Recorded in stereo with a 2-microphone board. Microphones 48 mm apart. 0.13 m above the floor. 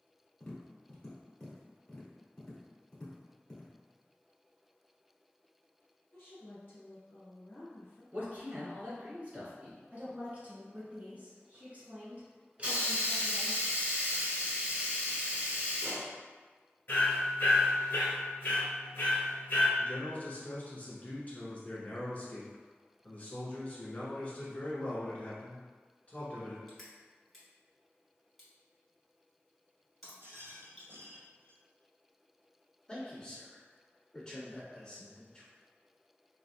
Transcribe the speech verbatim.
I should like to look all around. What can all that green stuff be? I don't like to with these, she explained. The generals discussed in subdued tones their narrow escape, and the soldiers, who now understood very well what had happened, talked of it. Thank you, sir, returned that medicine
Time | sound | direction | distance
0.4 | tapping | 20° left (ahead or behind) | 1.6 m
6.1 | a woman speaking | 30° left (ahead or behind) | 1.4 m
8.1 | a man speaking | 30° right (ahead or behind) | 1.4 m
9.9 | a woman speaking | 35° right (ahead or behind) | 1.7 m
12.6 | a hiss | 30° right (ahead or behind) | 1.2 m
16.9 | hammering | 45° left (ahead or behind) | 1.4 m
19.8 | a man speaking | 35° left (ahead or behind) | 1.2 m
26.7 | crushing | centre (ahead or behind) | 1.6 m
30.2 | a rattle | 60° right (ahead or behind) | 0.9 m
32.9 | a man speaking | 15° left (ahead or behind) | 1.8 m